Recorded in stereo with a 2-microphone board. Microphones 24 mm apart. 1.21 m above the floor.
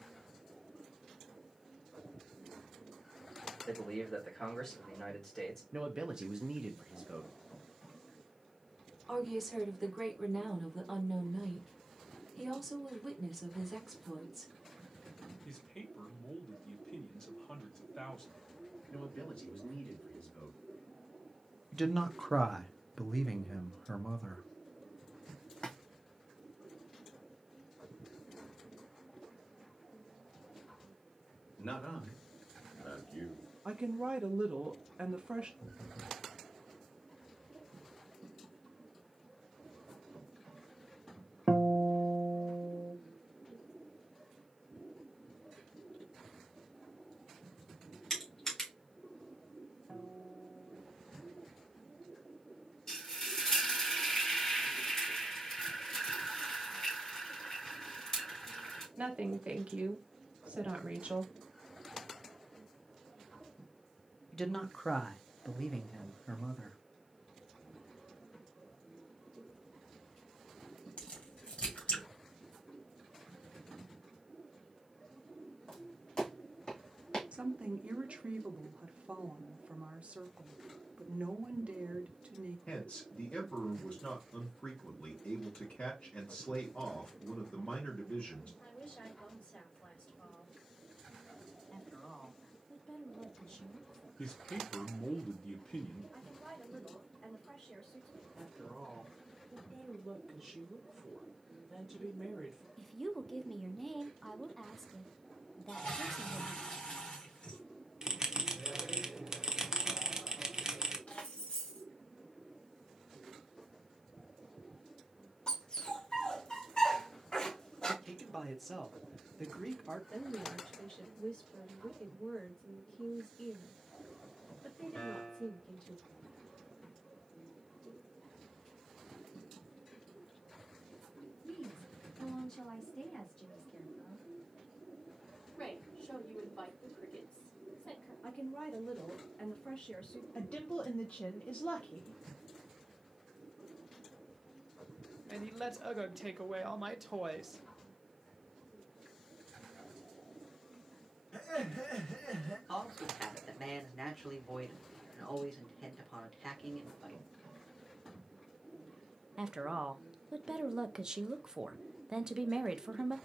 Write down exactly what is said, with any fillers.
They believed that the Congress of the United States... No ability was needed for his vote. Argius heard of the great renown of the Unknown Knight. He also was witness of his exploits. His paper molded the opinions of hundreds of thousands. No ability was needed for his vote. She did not cry, believing him her mother. Not I. Not you. I can write a little, and the fresh... Nothing, thank you, said Aunt Rachel. She did not cry, believing him her mother. Something irretrievable had fallen from our circle, but no one dared to name it. Hence, the Emperor was not unfrequently able to catch and slay off one of the minor divisions. I wish I'd gone south last fall. After all, we'd better look and show it. His paper molded the opinion. I can write a little, and the fresh air suits me. After all, what better luck could she look for than to be married? If you will give me your name, I will ask it. That person will be... By itself, the Greek art. Then the Archbishop whispered wicked words in the king's ear, but they did not sink into it. Please, how long shall I stay? Asked Jimmy Scarecrow. Pray, shall you invite the crickets? Said Kirk. I can ride a little, and the fresh air suit. A dimple in the chin is lucky. And he lets Uggug take away all my toys. Odds would have it that man is naturally void of fear and always intent upon attacking and fighting. After all, what better luck could she look for than to be married for her mother?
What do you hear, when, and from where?
3.7 s a man speaking: 25° left (ahead or behind), 1.7 m
5.7 s a man speaking: 25° right (ahead or behind), 0.7 m
9.1 s a woman speaking: centre (ahead or behind), 1.1 m
15.4 s a man speaking: 30° left (ahead or behind), 1.5 m
18.9 s a man speaking: 65° left (ahead or behind), 2.5 m
21.7 s a man speaking: 5° left (ahead or behind), 0.6 m
25.5 s a splash: 45° left (ahead or behind), 0.7 m
31.6 s a man speaking: 70° left (ahead or behind), 1.9 m
33.6 s a woman speaking: 40° right (ahead or behind), 0.6 m
35.6 s knocking: 55° left (ahead or behind), 3 m
41.5 s a guitar: 25° right (ahead or behind), 0.6 m
48.1 s crushing: 25° left (ahead or behind), 2 m
49.9 s a guitar: 5° left (ahead or behind), 1.3 m
52.9 s frying: 30° left (ahead or behind), 3.5 m
59.0 s a woman speaking: 75° right (ahead or behind), 1.2 m
64.3 s a man speaking: 15° left (ahead or behind), 0.8 m
71.0 s a crack: 65° left (ahead or behind), 2.5 m
75.7 s footsteps: 40° left (ahead or behind), 3 m
77.3 s a woman speaking: 60° right (ahead or behind), 0.8 m
82.7 s a man speaking: 55° left (ahead or behind), 1.6 m
88.6 s a woman speaking: 60° left (ahead or behind), 3 m
91.7 s a woman speaking: 40° left (ahead or behind), 2 m
94.2 s a man speaking: 50° left (ahead or behind), 0.8 m
96.1 s a woman speaking: 35° left (ahead or behind), 2.5 m
98.3 s a woman speaking: 15° left (ahead or behind), 1.5 m
102.8 s a woman speaking: 5° left (ahead or behind), 0.7 m
105.7 s a toilet flushing: 60° left (ahead or behind), 2.5 m
108.0 s a bell: 25° right (ahead or behind), 0.7 m
111.1 s keys jangling: 55° left (ahead or behind), 1.0 m
115.5 s a dog barking: 40° left (ahead or behind), 1.0 m
118.0 s a man speaking: 5° left (ahead or behind), 1.0 m
120.1 s a woman speaking: 40° left (ahead or behind), 1.9 m
125.0 s a piano: 60° left (ahead or behind), 2.0 m
131.4 s a woman speaking: 40° left (ahead or behind), 2.5 m
135.6 s a woman speaking: 60° left (ahead or behind), 3 m
138.2 s a woman speaking: 50° left (ahead or behind), 1.7 m
140.3 s a woman speaking: 75° left (ahead or behind), 0.6 m
145.3 s a man speaking: 5° right (ahead or behind), 0.6 m
151.3 s laughter: 45° left (ahead or behind), 2 m
152.7 s a man speaking: 15° left (ahead or behind), 1.4 m
159.4 s a woman speaking: 30° right (ahead or behind), 0.5 m